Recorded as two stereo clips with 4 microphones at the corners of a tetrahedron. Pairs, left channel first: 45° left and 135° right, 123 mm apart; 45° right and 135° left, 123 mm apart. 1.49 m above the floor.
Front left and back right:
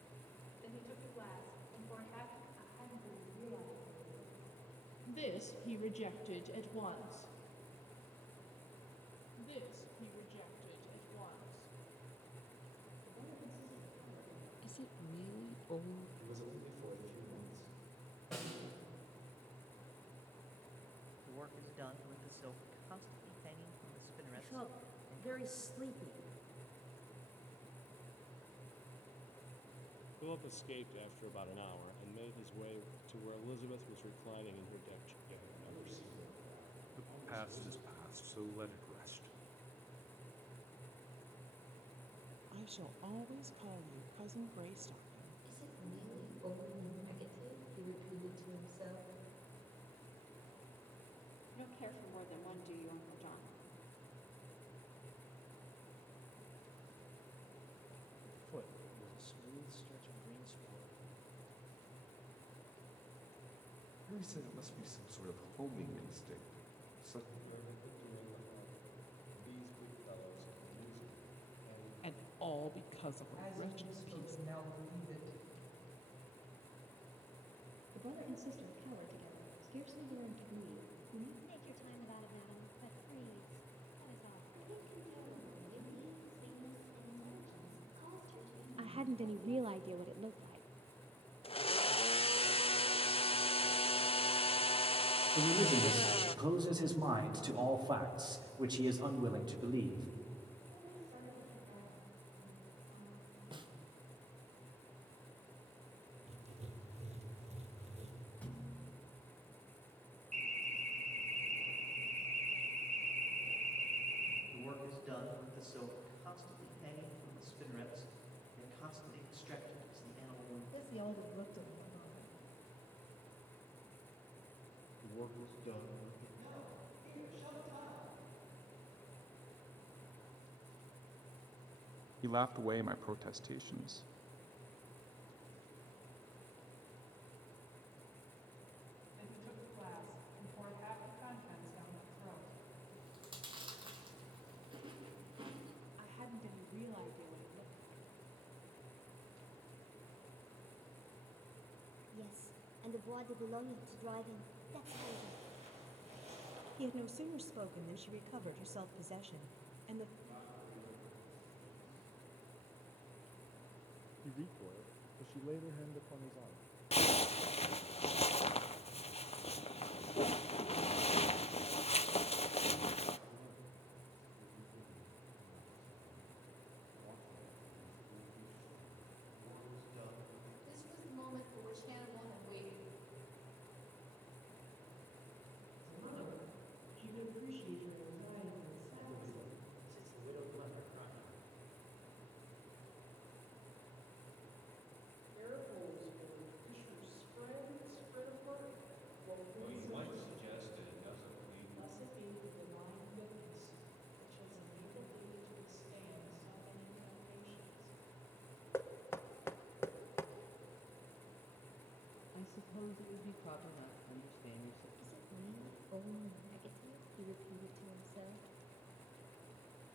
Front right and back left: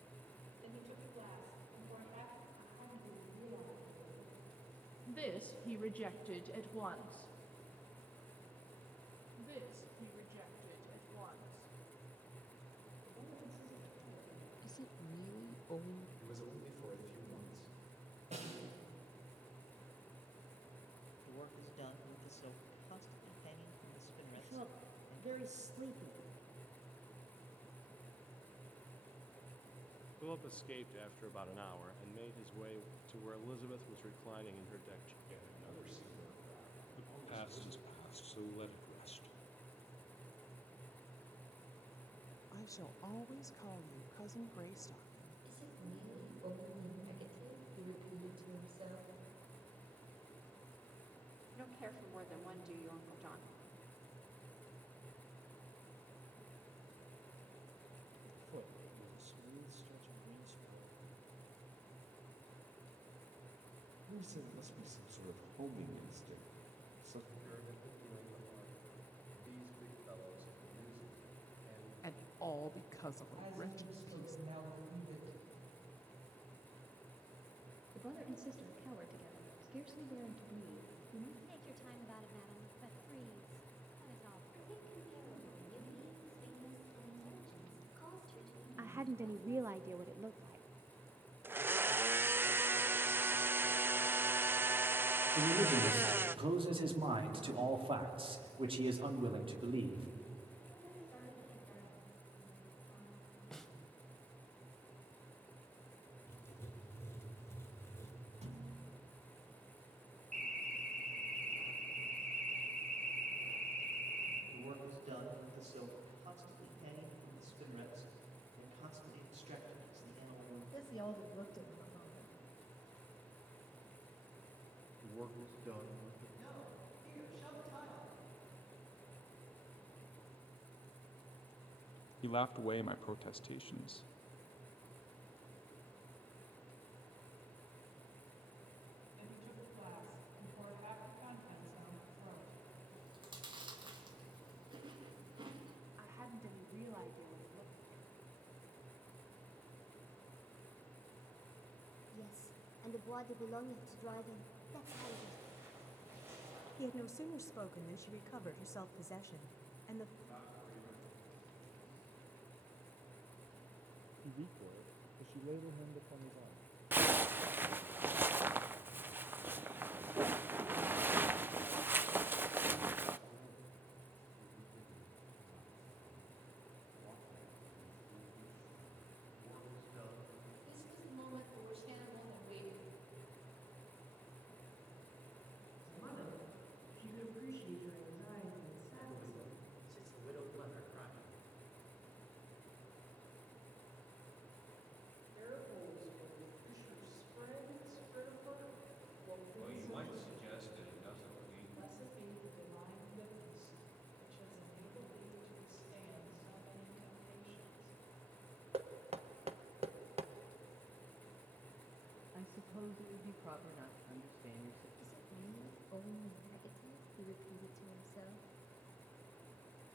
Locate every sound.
0.6 s a woman speaking: 120° left, 7 m; by 2.5 s 125° left, 8.5 m
2.6 s a woman speaking: 150° left, 7.5 m
5.1 s a woman speaking: 30° left, 1.7 m
9.4 s a woman speaking: 70° left, 2.0 m
13.1 s a woman speaking: 160° right, 4.5 m
14.6 s a woman speaking: 5° left, 0.6 m
16.2 s a man speaking: 135° right, 5 m
18.3 s a snare drum: 135° left, 8.5 m
21.3 s a man speaking: 60° right, 1.3 m
24.4 s a woman speaking: 130° left, 2 m
30.2 s a man speaking: 35° left, 0.6 m
35.2 s a man speaking: 145° right, 5.5 m
37.0 s a man speaking: 65° right, 1.1 m
42.5 s a woman speaking: 105° right, 0.6 m
45.5 s a woman speaking: 175° left, 5 m
51.5 s a woman speaking: 55° left, 3.5 m
58.2 s a man speaking: 125° left, 1.7 m
64.1 s a man speaking: 140° left, 2.5 m
67.3 s a man speaking: 60° left, 3.5 m
72.0 s a woman speaking: 15° left, 1.0 m
73.4 s a woman speaking: 160° left, 8 m
77.9 s a woman speaking: 145° right, 2.5 m
81.5 s a woman speaking: 45° left, 2.5 m
84.5 s a woman speaking: 130° right, 6.5 m
88.8 s a woman speaking: 160° right, 0.6 m
91.4 s a blender: 65° left, 0.5 m
95.3 s a man speaking: 175° left, 3 m
100.7 s a woman speaking: 120° right, 8.5 m
103.5 s a snare drum: 130° right, 1.7 m
106.3 s writing: 115° right, 2 m
108.4 s a thud: 120° left, 4 m
110.3 s an alarm: 125° right, 3 m
114.5 s a man speaking: 140° left, 4.5 m
120.7 s a woman speaking: 15° left, 2 m
125.0 s a man speaking: 60° left, 2.5 m
126.4 s a man speaking: 135° right, 10 m
132.2 s a man speaking: 85° right, 0.6 m
139.2 s a woman speaking: 160° left, 8.5 m
142.9 s chewing: straight behind, 2.5 m
146.0 s a woman speaking: 160° right, 2.5 m
152.1 s a woman speaking: 105° right, 1.7 m
154.8 s a zipper: 155° right, 8.5 m
156.8 s a woman speaking: 110° right, 1.1 m
160.2 s a man speaking: 125° right, 8.5 m
164.2 s a man speaking: 135° left, 0.6 m
166.9 s a zipper: 60° left, 0.6 m
173.3 s a man speaking: 155° right, 3 m
179.3 s a man speaking: 150° right, 7.5 m
180.7 s a woman speaking: 170° left, 8 m
185.8 s a woman speaking: 110° right, 9 m
188.9 s a man speaking: 135° right, 6 m
195.3 s a woman speaking: 170° right, 6.5 m
199.6 s a man speaking: 135° right, 7.5 m
201.8 s a woman speaking: 145° right, 7.5 m
208.7 s knocking: 110° left, 1.0 m
212.3 s a man speaking: 65° left, 1.4 m
215.0 s a woman speaking: 105° right, 2 m